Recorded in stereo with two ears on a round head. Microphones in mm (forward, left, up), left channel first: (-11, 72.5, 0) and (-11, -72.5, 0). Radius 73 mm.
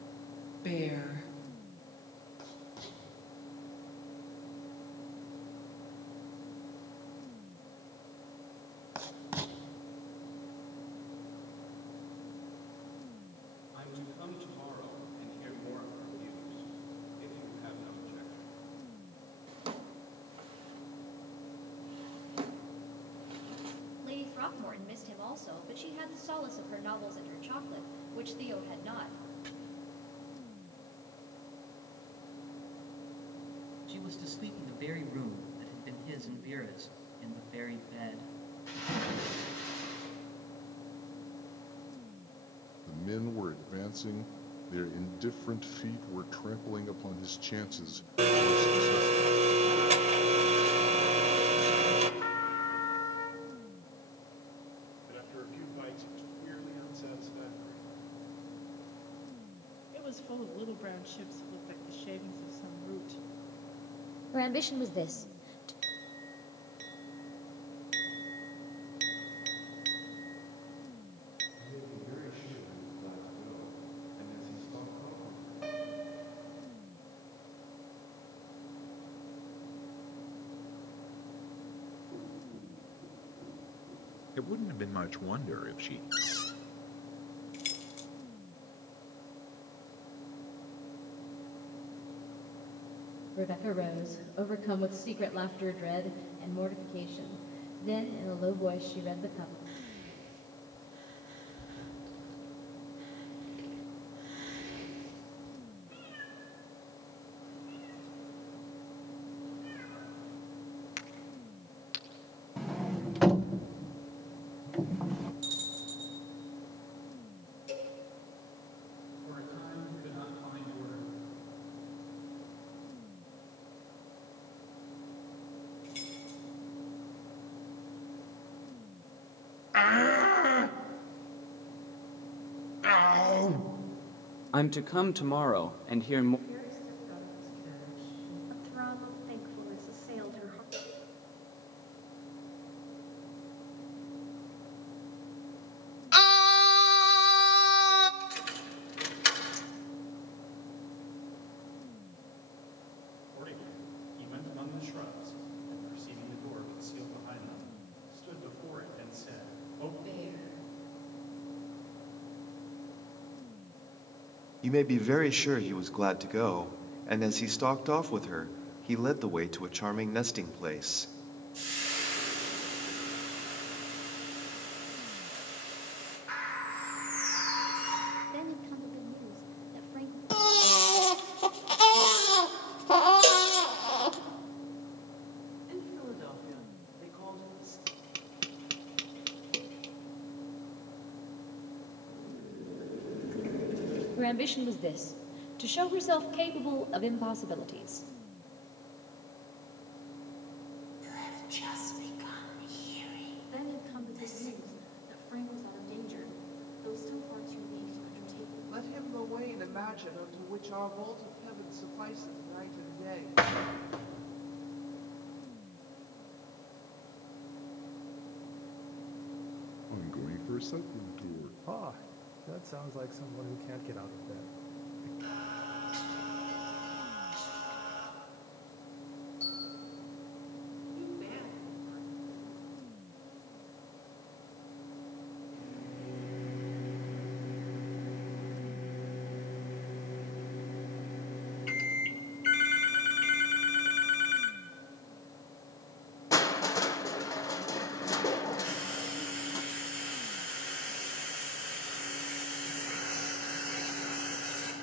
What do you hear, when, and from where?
0.6 s a woman speaking: 65° left (ahead or behind), 2 m
2.4 s writing: 25° left (ahead or behind), 4 m
8.9 s writing: 15° right (ahead or behind), 1.5 m
13.7 s a man speaking: 45° left (ahead or behind), 8 m
19.5 s a drawer: 35° right (ahead or behind), 1.0 m
24.0 s a woman speaking: 40° right (ahead or behind), 2.5 m
29.4 s chopping: 60° right (ahead or behind), 2.5 m
33.9 s a man speaking: 80° right, 1.8 m
38.7 s a splash: 20° left (ahead or behind), 7.5 m
42.9 s a man speaking: 25° left (ahead or behind), 0.6 m
48.2 s a blender: 45° right (ahead or behind), 1.2 m
52.2 s a trumpet: 20° left (ahead or behind), 1.3 m
55.1 s a man speaking: 65° left (ahead or behind), 4 m
59.9 s a woman speaking: 45° left (ahead or behind), 1.7 m
64.3 s a woman speaking: 20° left (ahead or behind), 0.8 m
65.8 s a clink: 50° right (ahead or behind), 1.3 m
71.6 s a man speaking: 35° left (ahead or behind), 8 m
75.6 s a piano: centre (ahead or behind), 1.5 m
82.1 s tapping: 15° right (ahead or behind), 6 m
84.4 s a man speaking: 85° left, 0.6 m
86.1 s a cupboard door: 20° left (ahead or behind), 0.6 m
87.5 s keys jangling: 45° left (ahead or behind), 0.7 m
93.4 s a woman speaking: 55° left (ahead or behind), 1.9 m
99.7 s whispering: 50° right (ahead or behind), 4 m
105.9 s a cat meowing: 15° left (ahead or behind), 4.5 m
111.0 s a crack: 45° left (ahead or behind), 1.4 m
112.6 s a sliding door: centre (ahead or behind), 0.7 m
115.4 s a bell: 25° right (ahead or behind), 10 m
117.7 s a cowbell: 40° left (ahead or behind), 8.5 m
119.2 s a man speaking: 25° right (ahead or behind), 8 m
125.8 s keys jangling: 40° left (ahead or behind), 7.5 m
129.7 s a shout: 60° left (ahead or behind), 0.9 m
134.5 s a man speaking: 20° left (ahead or behind), 0.6 m
136.5 s a woman speaking: 70° left (ahead or behind), 6.5 m
138.5 s a woman speaking: 75° right (ahead or behind), 1.7 m
140.7 s a cowbell: 35° right (ahead or behind), 4.5 m
146.1 s a scream: 75° left (ahead or behind), 1.0 m
148.2 s keys jangling: 70° left (ahead or behind), 2.5 m
153.3 s a man speaking: 30° right (ahead or behind), 8.5 m
160.0 s a woman speaking: 35° right (ahead or behind), 5.5 m
164.6 s a man speaking: 5° right (ahead or behind), 0.9 m
171.5 s frying: 35° right (ahead or behind), 8.5 m
176.3 s a bird: 15° left (ahead or behind), 6 m
178.3 s a woman speaking: 50° right (ahead or behind), 1.1 m
180.3 s a baby crying: 35° left (ahead or behind), 1.1 m
183.2 s a cowbell: 35° right (ahead or behind), 0.6 m
185.7 s a woman speaking: 10° right (ahead or behind), 6.5 m
187.9 s tapping: 25° right (ahead or behind), 0.8 m
192.1 s boiling: 45° left (ahead or behind), 9.5 m
194.2 s a woman speaking: 40° left (ahead or behind), 1.8 m
201.0 s whispering: 20° left (ahead or behind), 4.5 m
203.5 s a woman speaking: 80° left, 5 m
208.7 s a woman speaking: 30° right (ahead or behind), 3 m
213.4 s a door slam: 60° left (ahead or behind), 4 m
219.9 s a man speaking: 70° left (ahead or behind), 0.7 m
221.7 s a man speaking: 15° right (ahead or behind), 0.8 m
225.2 s singing: 50° right (ahead or behind), 6 m
229.4 s a bell: 10° left (ahead or behind), 7.5 m
230.9 s a woman speaking: 55° right (ahead or behind), 6.5 m
235.5 s a microwave: 55° left (ahead or behind), 1.7 m
242.4 s a phone ringing: 45° left (ahead or behind), 1.5 m
246.3 s crushing: 20° left (ahead or behind), 0.6 m
248.6 s frying: 10° left (ahead or behind), 8 m